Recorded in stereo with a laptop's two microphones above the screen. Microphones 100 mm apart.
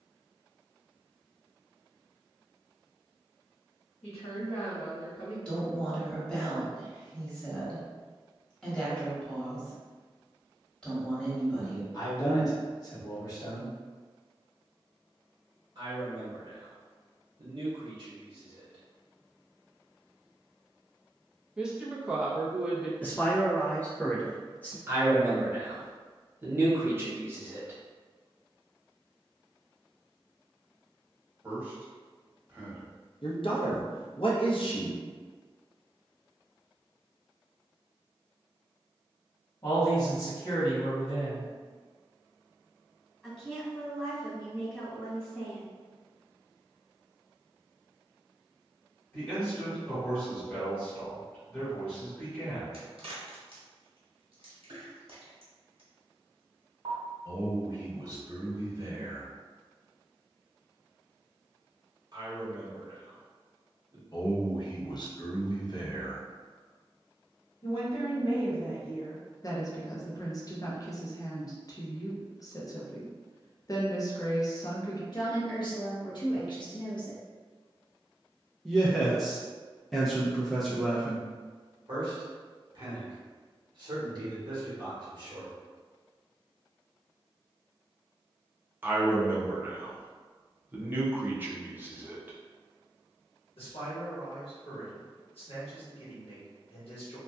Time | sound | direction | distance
4.0 | a woman speaking | 80° left | 1.3 m
5.5 | a woman speaking | 5° left (ahead or behind) | 1.3 m
11.9 | a man speaking | 40° left (ahead or behind) | 1.0 m
15.8 | a man speaking | 50° right (ahead or behind) | 0.7 m
21.6 | a woman speaking | 10° right (ahead or behind) | 0.6 m
23.0 | a man speaking | 15° left (ahead or behind) | 0.5 m
24.9 | a man speaking | 25° right (ahead or behind) | 0.6 m
31.4 | a man speaking | 20° right (ahead or behind) | 1.2 m
33.2 | a man speaking | 60° left (ahead or behind) | 0.6 m
39.6 | a man speaking | 40° left (ahead or behind) | 1.1 m
43.2 | a woman speaking | centre (ahead or behind) | 1.4 m
49.1 | a man speaking | 20° left (ahead or behind) | 1.4 m
52.7 | a crack | 70° right (ahead or behind) | 1.2 m
57.2 | a man speaking | 35° right (ahead or behind) | 1.2 m
62.1 | a man speaking | 45° right (ahead or behind) | 1.1 m
64.1 | a man speaking | 45° left (ahead or behind) | 0.6 m
67.6 | a woman speaking | 70° left (ahead or behind) | 1.1 m
69.4 | a woman speaking | 35° left (ahead or behind) | 0.5 m
75.1 | a woman speaking | 50° left (ahead or behind) | 1.1 m
78.7 | a man speaking | centre (ahead or behind) | 0.5 m
81.9 | a man speaking | 55° right (ahead or behind) | 1.2 m
88.8 | a man speaking | 20° right (ahead or behind) | 0.5 m
93.6 | a man speaking | 75° left (ahead or behind) | 1.1 m